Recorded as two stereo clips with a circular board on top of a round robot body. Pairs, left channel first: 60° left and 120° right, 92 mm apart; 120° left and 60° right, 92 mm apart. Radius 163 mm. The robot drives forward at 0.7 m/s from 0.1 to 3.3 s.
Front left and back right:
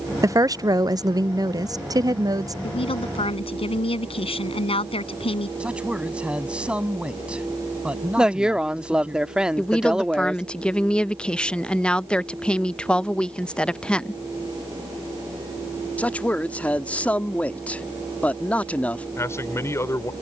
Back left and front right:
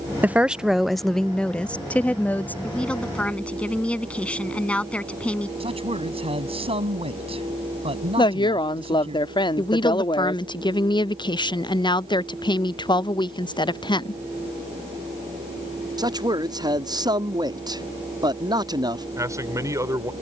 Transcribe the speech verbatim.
The first row, as Levine noticed, Tithead Modes wheedled the firm into giving me a vacation, and now they're to pay me. Such words had some weight, but not the Hurons love their friends, the Delawares. Wheedled the firm into giving me a vacation, and now they're to pay me twelve a week instead of ten. Such words had some weight, but not enough. Passing many other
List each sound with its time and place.
0.2 s a woman speaking: 115° right; by 2.5 s 170° right
2.6 s a woman speaking: 40° left; by 5.5 s 45° left
5.6 s a man speaking: 40° right
8.2 s a woman speaking: 160° left
9.6 s a woman speaking: 135° left
16.0 s a man speaking: 15° right
19.2 s a man speaking: straight ahead